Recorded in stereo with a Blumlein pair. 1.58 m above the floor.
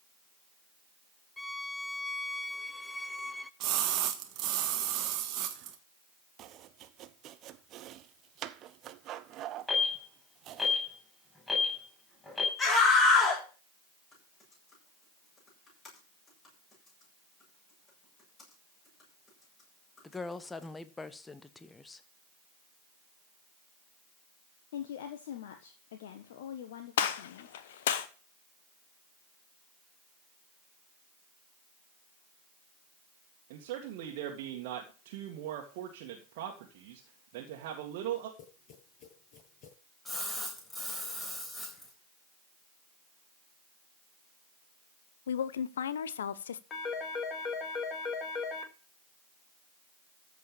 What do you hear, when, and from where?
1.4 s a violin: 5° left, 0.6 m
3.6 s a splash: 35° right, 1.4 m
6.4 s chopping: 35° right, 0.7 m
9.7 s an alarm: 10° left, 8 m
12.6 s a scream: 15° left, 8 m
14.1 s typing on a keyboard: 25° left, 8 m
20.0 s a woman speaking: 10° left, 1.0 m
24.7 s a woman speaking: 55° left, 1.2 m
27.0 s a gunshot: 55° left, 1.0 m
33.5 s a man speaking: 45° right, 1.9 m
38.4 s tapping: 40° left, 8 m
40.0 s a splash: 10° left, 3.5 m
45.3 s a woman speaking: 65° left, 0.7 m
46.7 s a phone ringing: 25° left, 2 m